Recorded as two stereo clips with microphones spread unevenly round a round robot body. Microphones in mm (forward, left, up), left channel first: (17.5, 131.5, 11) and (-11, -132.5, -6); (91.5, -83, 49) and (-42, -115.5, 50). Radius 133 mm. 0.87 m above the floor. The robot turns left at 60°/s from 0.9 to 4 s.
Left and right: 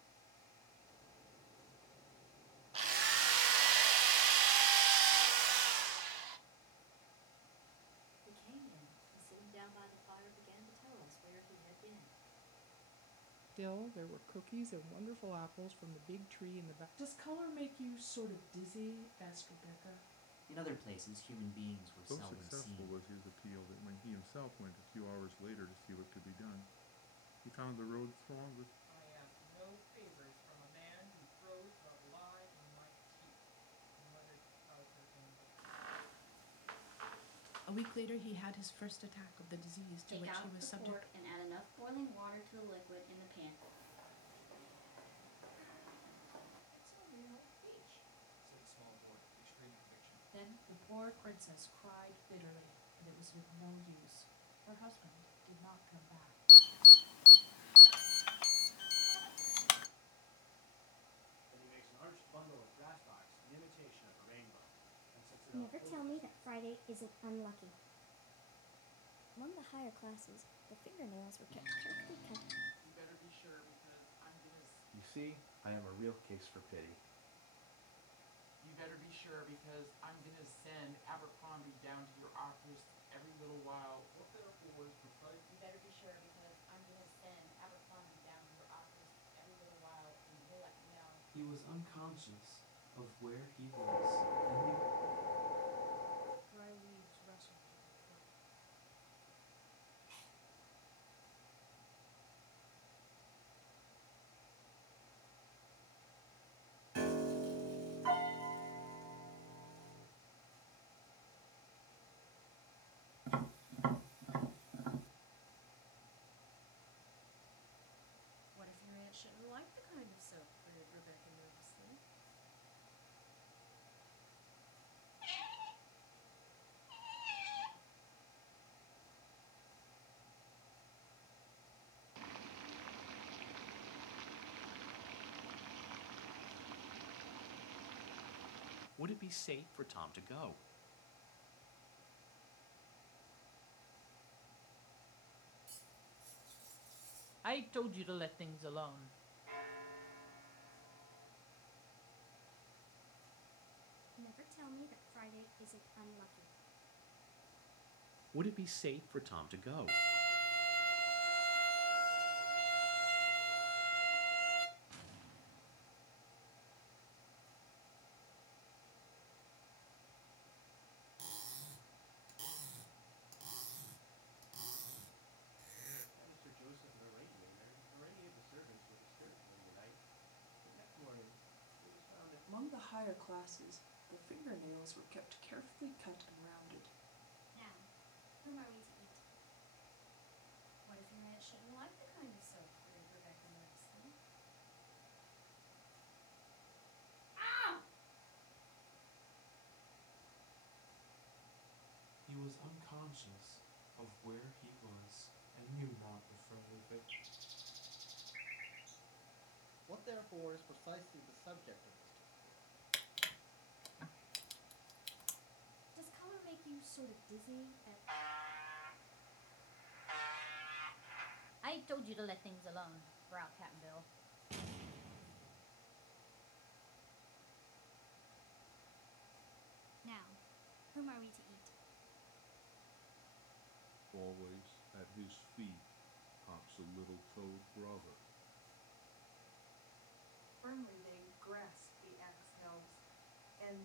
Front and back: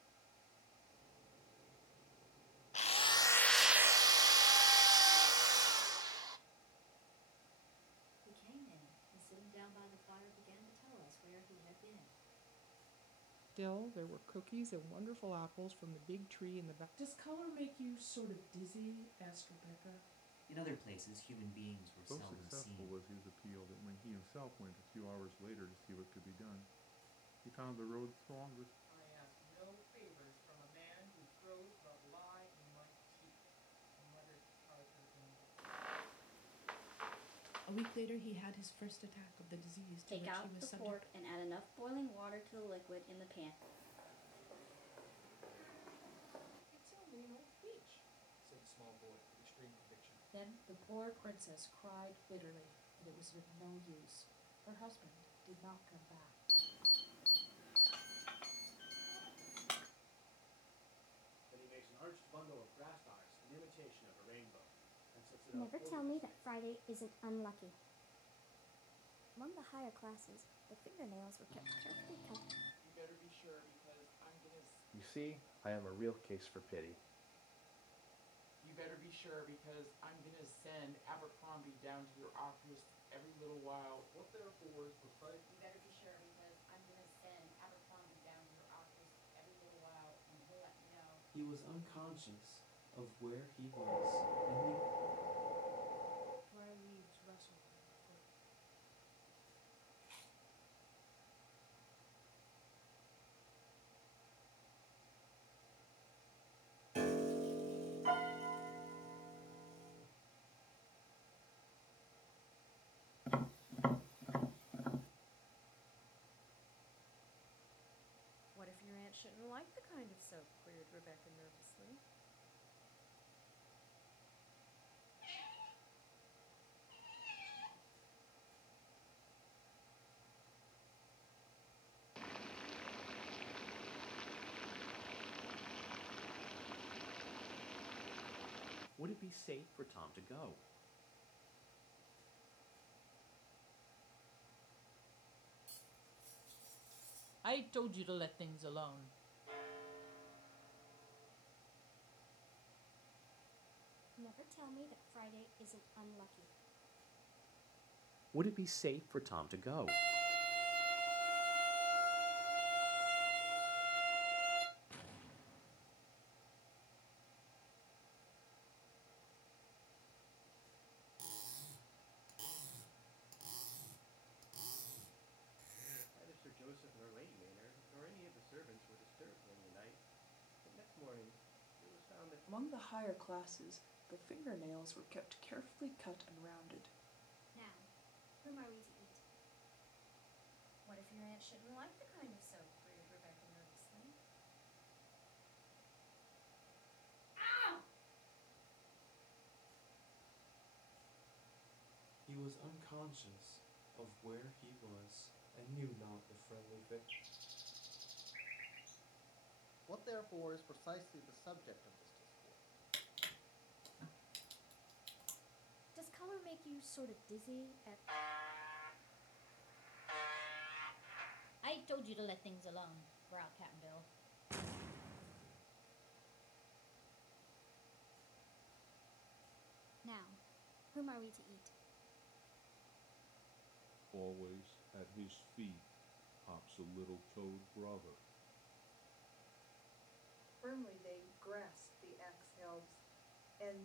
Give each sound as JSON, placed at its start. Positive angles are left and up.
{"t": 2.7, "sound": "a drill", "azimuth_deg": -25, "distance_m": 0.8}
{"t": 8.2, "sound": "a woman speaking", "azimuth_deg": -160, "distance_m": 2.5}
{"t": 13.6, "sound": "a woman speaking", "azimuth_deg": -150, "distance_m": 0.6}
{"t": 17.0, "sound": "a woman speaking", "azimuth_deg": -160, "distance_m": 1.7}
{"t": 20.5, "sound": "a man speaking", "azimuth_deg": 10, "distance_m": 1.9}
{"t": 22.1, "sound": "a man speaking", "azimuth_deg": 110, "distance_m": 0.7}
{"t": 28.9, "sound": "a woman speaking", "azimuth_deg": -155, "distance_m": 3.0}
{"t": 35.6, "sound": "a crack", "azimuth_deg": -85, "distance_m": 0.8}
{"t": 37.7, "sound": "a woman speaking", "azimuth_deg": 40, "distance_m": 0.9}
{"t": 40.1, "sound": "a woman speaking", "azimuth_deg": -80, "distance_m": 2.0}
{"t": 43.6, "sound": "footsteps", "azimuth_deg": -95, "distance_m": 4.5}
{"t": 46.7, "sound": "a man speaking", "azimuth_deg": -110, "distance_m": 3.5}
{"t": 50.3, "sound": "a woman speaking", "azimuth_deg": -110, "distance_m": 2.0}
{"t": 56.5, "sound": "an alarm", "azimuth_deg": 100, "distance_m": 0.6}
{"t": 61.5, "sound": "a man speaking", "azimuth_deg": -120, "distance_m": 3.0}
{"t": 65.5, "sound": "a woman speaking", "azimuth_deg": -45, "distance_m": 0.8}
{"t": 69.4, "sound": "a woman speaking", "azimuth_deg": 130, "distance_m": 0.5}
{"t": 71.5, "sound": "a microwave", "azimuth_deg": 45, "distance_m": 0.6}
{"t": 72.8, "sound": "a woman speaking", "azimuth_deg": -135, "distance_m": 3.0}
{"t": 74.9, "sound": "a man speaking", "azimuth_deg": -75, "distance_m": 0.9}
{"t": 78.6, "sound": "a woman speaking", "azimuth_deg": -105, "distance_m": 5.0}
{"t": 84.1, "sound": "a man speaking", "azimuth_deg": -95, "distance_m": 3.5}
{"t": 85.5, "sound": "a woman speaking", "azimuth_deg": -160, "distance_m": 2.5}
{"t": 91.3, "sound": "a man speaking", "azimuth_deg": -120, "distance_m": 2.0}
{"t": 93.7, "sound": "a whoosh", "azimuth_deg": 20, "distance_m": 1.6}
{"t": 96.5, "sound": "a woman speaking", "azimuth_deg": -145, "distance_m": 1.8}
{"t": 100.0, "sound": "chewing", "azimuth_deg": -90, "distance_m": 3.5}
{"t": 107.0, "sound": "a piano", "azimuth_deg": -130, "distance_m": 2.5}
{"t": 113.3, "sound": "tapping", "azimuth_deg": -70, "distance_m": 1.1}
{"t": 118.5, "sound": "a woman speaking", "azimuth_deg": -65, "distance_m": 1.4}
{"t": 125.2, "sound": "a squeak", "azimuth_deg": 50, "distance_m": 0.6}
{"t": 132.2, "sound": "boiling", "azimuth_deg": -70, "distance_m": 0.5}
{"t": 139.0, "sound": "a man speaking", "azimuth_deg": 90, "distance_m": 0.7}
{"t": 145.7, "sound": "cutlery clinking", "azimuth_deg": -135, "distance_m": 3.5}
{"t": 147.4, "sound": "a woman speaking", "azimuth_deg": -170, "distance_m": 0.7}
{"t": 149.5, "sound": "a bell", "azimuth_deg": -120, "distance_m": 2.5}
{"t": 154.2, "sound": "a woman speaking", "azimuth_deg": -135, "distance_m": 1.1}
{"t": 158.3, "sound": "a man speaking", "azimuth_deg": -105, "distance_m": 0.5}
{"t": 159.9, "sound": "a violin", "azimuth_deg": -90, "distance_m": 2.5}
{"t": 164.9, "sound": "an explosion", "azimuth_deg": -65, "distance_m": 1.1}
{"t": 171.2, "sound": "cutlery clinking", "azimuth_deg": -150, "distance_m": 1.4}
{"t": 176.2, "sound": "a man speaking", "azimuth_deg": -90, "distance_m": 1.6}
{"t": 182.5, "sound": "a woman speaking", "azimuth_deg": -70, "distance_m": 2.0}
{"t": 187.5, "sound": "a woman speaking", "azimuth_deg": -100, "distance_m": 4.5}
{"t": 190.8, "sound": "a woman speaking", "azimuth_deg": -90, "distance_m": 3.5}
{"t": 197.4, "sound": "a shout", "azimuth_deg": -20, "distance_m": 1.8}
{"t": 202.3, "sound": "a man speaking", "azimuth_deg": -120, "distance_m": 2.5}
{"t": 207.1, "sound": "a bird", "azimuth_deg": -115, "distance_m": 5.5}
{"t": 209.9, "sound": "a man speaking", "azimuth_deg": -40, "distance_m": 1.2}
{"t": 212.9, "sound": "crushing", "azimuth_deg": 165, "distance_m": 0.8}
{"t": 215.9, "sound": "a woman speaking", "azimuth_deg": -75, "distance_m": 1.2}
{"t": 218.1, "sound": "a buzzer", "azimuth_deg": -110, "distance_m": 5.0}
{"t": 221.6, "sound": "a woman speaking", "azimuth_deg": -15, "distance_m": 1.1}
{"t": 224.5, "sound": "an explosion", "azimuth_deg": -110, "distance_m": 0.8}
{"t": 230.0, "sound": "a woman speaking", "azimuth_deg": -105, "distance_m": 0.7}
{"t": 234.1, "sound": "a man speaking", "azimuth_deg": -140, "distance_m": 0.7}
{"t": 240.6, "sound": "a woman speaking", "azimuth_deg": -80, "distance_m": 2.5}